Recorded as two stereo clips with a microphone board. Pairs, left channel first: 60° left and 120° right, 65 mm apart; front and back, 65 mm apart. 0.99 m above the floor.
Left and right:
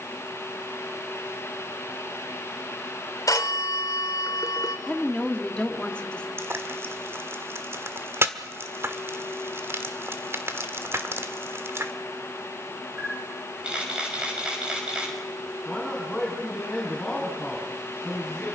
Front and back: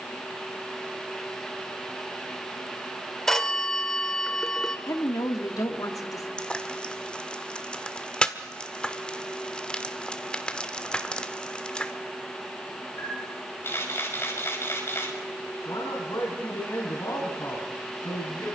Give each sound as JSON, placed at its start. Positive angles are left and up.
{"t": 3.3, "sound": "a phone ringing", "azimuth_deg": 85, "distance_m": 2.0}
{"t": 4.9, "sound": "a woman speaking", "azimuth_deg": -10, "distance_m": 2.5}
{"t": 6.4, "sound": "frying", "azimuth_deg": -75, "distance_m": 1.5}
{"t": 13.0, "sound": "a camera shutter", "azimuth_deg": -45, "distance_m": 6.0}
{"t": 15.7, "sound": "a man speaking", "azimuth_deg": -20, "distance_m": 8.0}